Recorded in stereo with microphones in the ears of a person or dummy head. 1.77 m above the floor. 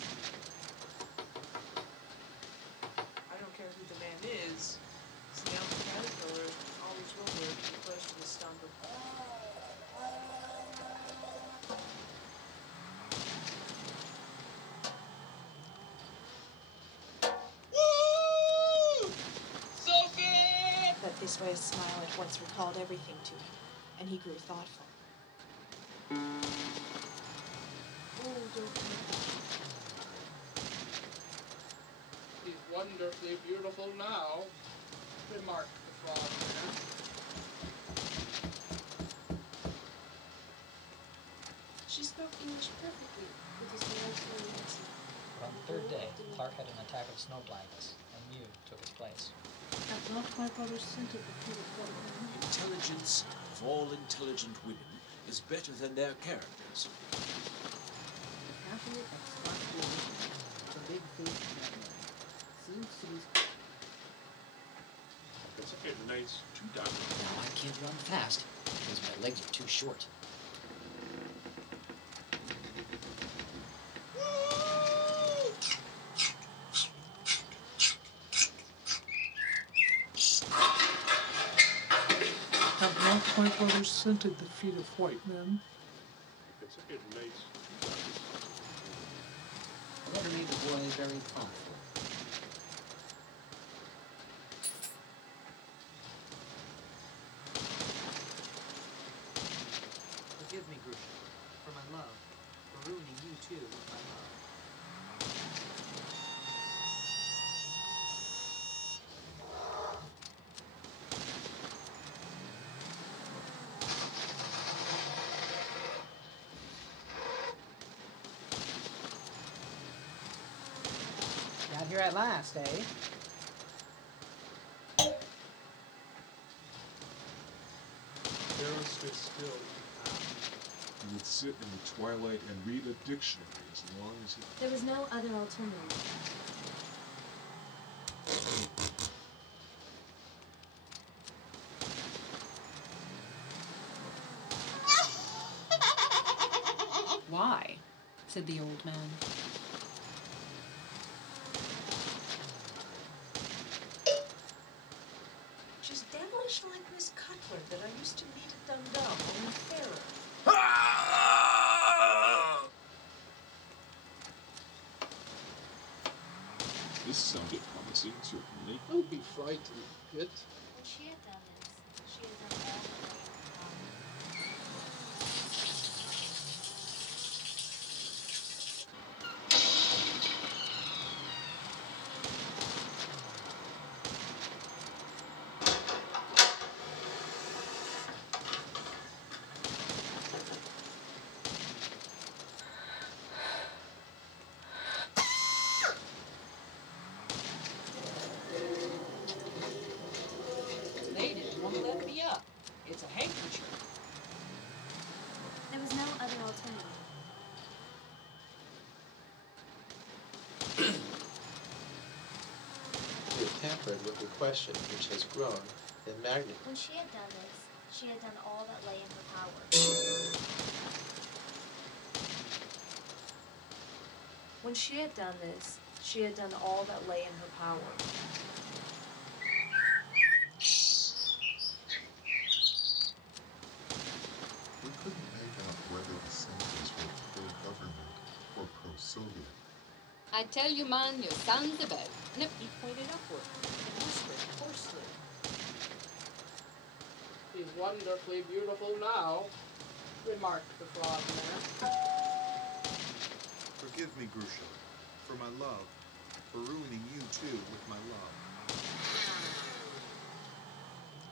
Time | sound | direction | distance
0.8 | knocking | 40° left (ahead or behind) | 0.9 m
3.3 | a woman speaking | 35° left (ahead or behind) | 1.1 m
8.8 | a blender | 20° right (ahead or behind) | 0.9 m
11.7 | a cupboard door | 75° left (ahead or behind) | 1.8 m
17.7 | a shout | 50° left (ahead or behind) | 2 m
21.0 | a woman speaking | 20° left (ahead or behind) | 0.8 m
26.1 | a piano | 10° left (ahead or behind) | 0.8 m
28.2 | a woman speaking | 75° left (ahead or behind) | 1.8 m
32.4 | a woman speaking | 55° left (ahead or behind) | 2.5 m
37.1 | tapping | 30° left (ahead or behind) | 2 m
41.9 | a woman speaking | 65° left (ahead or behind) | 3 m
45.4 | a man speaking | 5° left (ahead or behind) | 1.0 m
49.9 | a woman speaking | 60° left (ahead or behind) | 2.5 m
52.3 | a man speaking | 65° left (ahead or behind) | 0.9 m
58.5 | a man speaking | 55° left (ahead or behind) | 0.6 m
63.4 | a clap | 15° right (ahead or behind) | 1.0 m
65.4 | a man speaking | 90° left | 2 m
67.2 | a man speaking | 45° left (ahead or behind) | 1.0 m
70.5 | a squeak | 30° right (ahead or behind) | 0.8 m
74.1 | a shout | 40° left (ahead or behind) | 1.0 m
75.6 | chewing | 5° right (ahead or behind) | 1.2 m
79.1 | a bird | 80° left | 0.6 m
80.5 | scissors | 25° left (ahead or behind) | 1.1 m
82.8 | a woman speaking | 70° right (ahead or behind) | 0.5 m
86.5 | a man speaking | 70° left (ahead or behind) | 2.5 m
90.0 | a man speaking | 60° left (ahead or behind) | 1.8 m
94.6 | a dropped coin | 20° left (ahead or behind) | 1.3 m
100.4 | a man speaking | 5° right (ahead or behind) | 1.2 m
106.1 | a violin | 35° right (ahead or behind) | 1.2 m
109.1 | a cat meowing | 15° left (ahead or behind) | 2.5 m
113.9 | sawing | 40° left (ahead or behind) | 0.9 m
116.5 | an explosion | 40° left (ahead or behind) | 1.7 m
121.7 | a man speaking | 20° right (ahead or behind) | 0.6 m
125.0 | a clunk | 40° left (ahead or behind) | 1.4 m
128.6 | a man speaking | 25° left (ahead or behind) | 1.6 m
131.0 | a man speaking | 10° left (ahead or behind) | 1.8 m
134.6 | a woman speaking | 65° left (ahead or behind) | 0.9 m
138.1 | tape being pulled | 55° right (ahead or behind) | 0.5 m
144.7 | laughter | 70° left (ahead or behind) | 1.4 m
147.3 | a woman speaking | 40° left (ahead or behind) | 0.8 m
154.1 | a cowbell | 55° left (ahead or behind) | 3 m
155.8 | a woman speaking | 65° left (ahead or behind) | 3 m
160.5 | a scream | 60° left (ahead or behind) | 0.5 m
165.0 | chopping | 75° left (ahead or behind) | 0.9 m
167.0 | a man speaking | 65° left (ahead or behind) | 2.5 m
168.9 | a woman speaking | 10° right (ahead or behind) | 0.6 m
170.7 | a woman speaking | 40° left (ahead or behind) | 2.5 m
174.3 | a running tap | 45° left (ahead or behind) | 1.6 m
178.9 | a door slam | 60° left (ahead or behind) | 2.5 m
185.6 | a sliding door | 70° left (ahead or behind) | 0.8 m
192.6 | breathing | 45° left (ahead or behind) | 2.0 m
195.2 | a drill | 50° left (ahead or behind) | 1.6 m
197.9 | chewing | 55° left (ahead or behind) | 2 m
201.1 | a woman speaking | 35° left (ahead or behind) | 1.7 m
205.7 | a woman speaking | 30° left (ahead or behind) | 0.7 m
210.8 | throat clearing | 15° left (ahead or behind) | 1.1 m
213.3 | a man speaking | 30° left (ahead or behind) | 1.6 m
216.6 | a woman speaking | 50° left (ahead or behind) | 2.5 m
219.7 | a chime | 5° right (ahead or behind) | 1.8 m
224.6 | a woman speaking | 50° left (ahead or behind) | 1.3 m
229.4 | a bird | 50° left (ahead or behind) | 2.5 m
234.8 | a man speaking | 65° left (ahead or behind) | 3 m
240.3 | a woman speaking | 25° left (ahead or behind) | 0.8 m
242.6 | a man speaking | 30° left (ahead or behind) | 0.7 m
247.5 | a woman speaking | 25° left (ahead or behind) | 1.2 m
251.8 | a guitar | 30° left (ahead or behind) | 1.5 m
253.8 | a man speaking | 55° right (ahead or behind) | 0.6 m
258.9 | a blender | 60° left (ahead or behind) | 2 m